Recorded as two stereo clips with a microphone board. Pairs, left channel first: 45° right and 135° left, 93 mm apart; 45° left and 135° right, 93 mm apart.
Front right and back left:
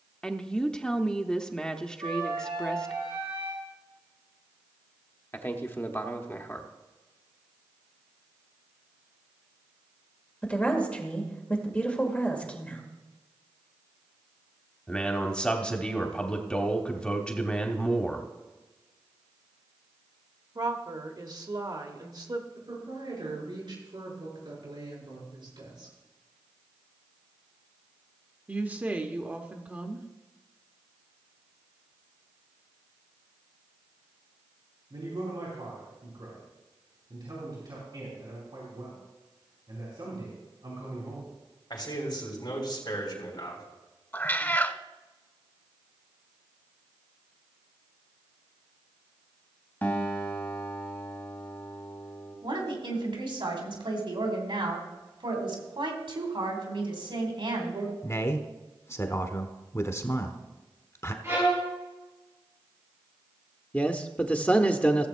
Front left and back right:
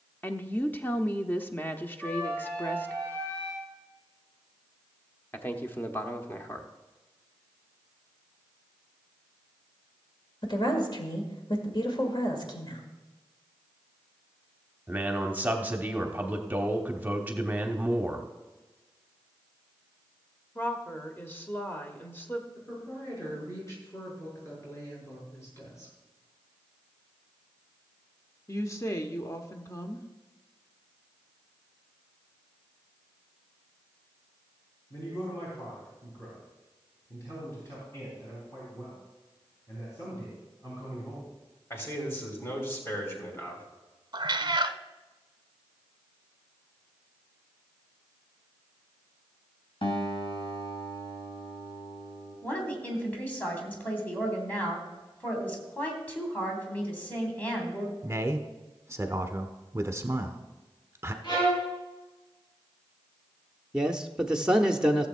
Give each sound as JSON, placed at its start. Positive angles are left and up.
{"t": 0.2, "sound": "a woman speaking", "azimuth_deg": 20, "distance_m": 0.7}
{"t": 2.0, "sound": "a flute", "azimuth_deg": 115, "distance_m": 4.5}
{"t": 5.3, "sound": "a man speaking", "azimuth_deg": -5, "distance_m": 0.9}
{"t": 10.4, "sound": "a woman speaking", "azimuth_deg": 25, "distance_m": 1.9}
{"t": 14.9, "sound": "a man speaking", "azimuth_deg": -105, "distance_m": 1.1}
{"t": 20.6, "sound": "a woman speaking", "azimuth_deg": 105, "distance_m": 1.3}
{"t": 22.6, "sound": "a woman speaking", "azimuth_deg": 105, "distance_m": 6.0}
{"t": 28.5, "sound": "a woman speaking", "azimuth_deg": 75, "distance_m": 1.0}
{"t": 34.9, "sound": "a man speaking", "azimuth_deg": 105, "distance_m": 4.0}
{"t": 41.7, "sound": "a man speaking", "azimuth_deg": -15, "distance_m": 3.0}
{"t": 44.1, "sound": "a cat meowing", "azimuth_deg": -110, "distance_m": 0.6}
{"t": 49.8, "sound": "a guitar", "azimuth_deg": 25, "distance_m": 2.5}
{"t": 52.4, "sound": "a woman speaking", "azimuth_deg": 115, "distance_m": 3.0}
{"t": 58.0, "sound": "a man speaking", "azimuth_deg": -90, "distance_m": 1.0}
{"t": 61.2, "sound": "a violin", "azimuth_deg": 75, "distance_m": 5.5}
{"t": 63.7, "sound": "a man speaking", "azimuth_deg": -70, "distance_m": 0.7}